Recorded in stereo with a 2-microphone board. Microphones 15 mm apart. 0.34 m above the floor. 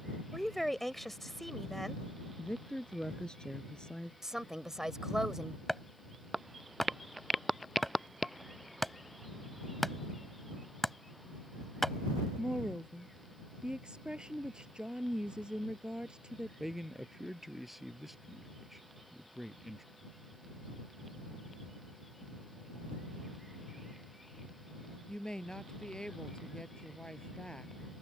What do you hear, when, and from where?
0.3 s a woman speaking: 15° left (ahead or behind)
2.4 s a woman speaking: 75° left (ahead or behind)
4.2 s a woman speaking: 40° right (ahead or behind)
5.7 s chopping: 10° left (ahead or behind)
12.4 s a woman speaking: 80° right
16.6 s a man speaking: 10° right (ahead or behind)
25.1 s a woman speaking: 75° left (ahead or behind)